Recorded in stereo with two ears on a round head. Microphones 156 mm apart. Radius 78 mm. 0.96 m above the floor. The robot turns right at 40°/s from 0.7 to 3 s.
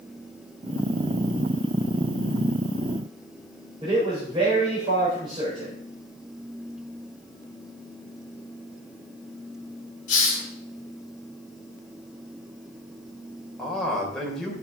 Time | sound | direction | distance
3.8 | a man speaking | 30° right (ahead or behind) | 4.5 m
10.1 | a hiss | 45° left (ahead or behind) | 3.5 m
13.6 | a man speaking | 5° left (ahead or behind) | 3 m